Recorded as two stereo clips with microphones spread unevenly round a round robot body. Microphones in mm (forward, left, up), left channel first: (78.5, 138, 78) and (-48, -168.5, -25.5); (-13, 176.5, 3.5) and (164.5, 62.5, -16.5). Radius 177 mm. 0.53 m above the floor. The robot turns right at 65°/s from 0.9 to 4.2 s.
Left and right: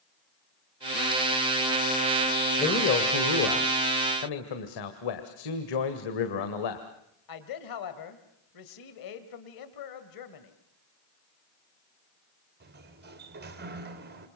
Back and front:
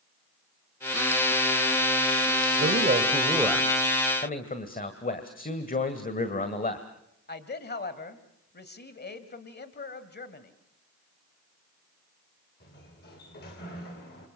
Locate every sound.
2.6 s a man speaking: 10° right, 2.5 m; by 6.8 s 95° left, 2.5 m
7.3 s a man speaking: 105° left, 2.5 m
12.6 s a sliding door: 155° right, 2.5 m